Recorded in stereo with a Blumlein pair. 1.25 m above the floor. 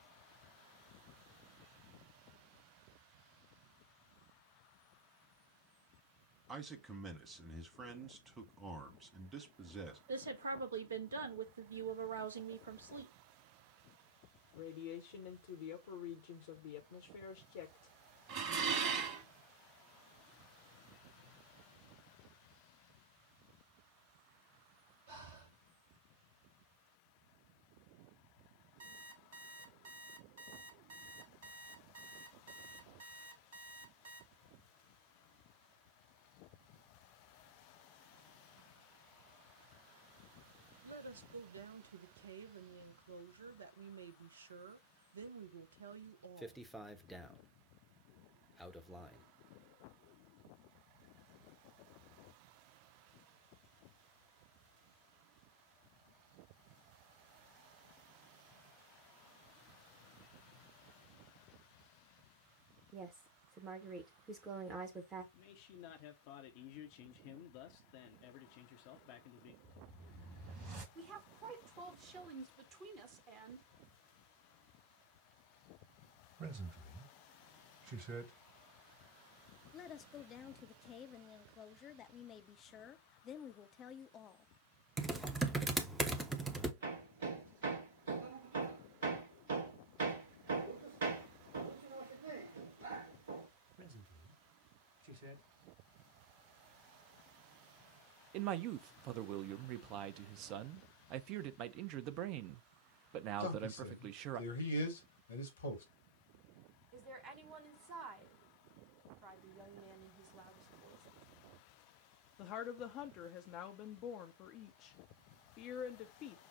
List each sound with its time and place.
6.5 s a man speaking: 20° right, 1.2 m
10.1 s a woman speaking: 70° right, 0.8 m
14.5 s a woman speaking: 60° left, 0.9 m
18.3 s dishes clattering: 40° right, 1.6 m
25.1 s breathing: 55° right, 1.0 m
28.8 s an alarm clock: 60° right, 1.1 m
40.8 s a woman speaking: 70° right, 0.5 m
46.4 s a man speaking: 5° right, 0.8 m
62.9 s a woman speaking: 20° right, 0.9 m
65.3 s a man speaking: 45° left, 0.6 m
69.6 s a whoosh: 40° right, 1.6 m
71.0 s a woman speaking: 40° right, 1.0 m
76.4 s a man speaking: 40° right, 1.5 m
79.7 s a woman speaking: 30° left, 0.5 m
85.0 s typing on a keyboard: 15° right, 0.7 m
86.8 s hammering: 65° right, 0.9 m
93.8 s a man speaking: 50° right, 1.4 m
98.3 s a man speaking: 40° right, 0.5 m
103.4 s a man speaking: 70° left, 1.3 m
106.9 s a woman speaking: 35° right, 1.4 m
112.4 s a woman speaking: 40° left, 0.5 m